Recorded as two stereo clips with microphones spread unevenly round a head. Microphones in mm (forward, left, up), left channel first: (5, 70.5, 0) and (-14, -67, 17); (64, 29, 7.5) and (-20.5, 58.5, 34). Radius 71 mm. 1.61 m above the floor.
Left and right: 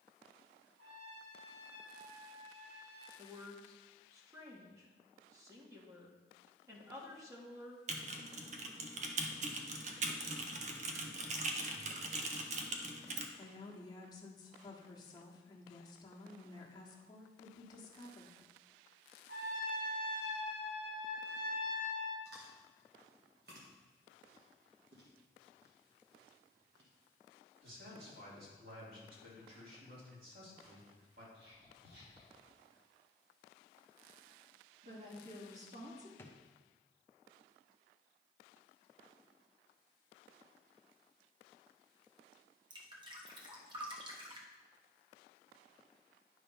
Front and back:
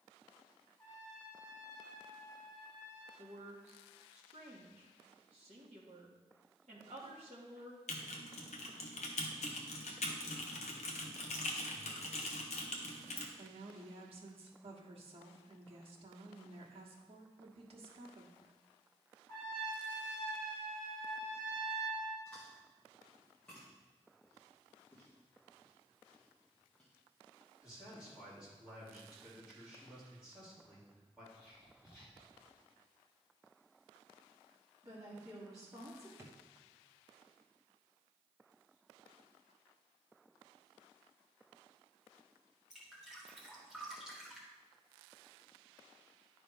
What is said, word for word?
The words strange, singular, and other similar and now the absence of herself and Gaston and their escort would be discovered. To satisfy this lavish expenditure, she must incessantly fight. But I feel responsible.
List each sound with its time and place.
0.8 s a trumpet: 95° right, 3.5 m
3.2 s a woman speaking: 165° right, 1.5 m
7.9 s typing on a keyboard: 65° right, 0.7 m
13.4 s a woman speaking: 145° left, 1.4 m
19.3 s a trumpet: 100° right, 4 m
22.2 s chewing: 105° right, 1.8 m
27.6 s a man speaking: 120° right, 3 m
31.3 s whispering: 115° right, 4 m
34.8 s a woman speaking: 135° right, 2 m
36.2 s a drawer: 155° left, 0.9 m
42.7 s dripping: 135° right, 1.1 m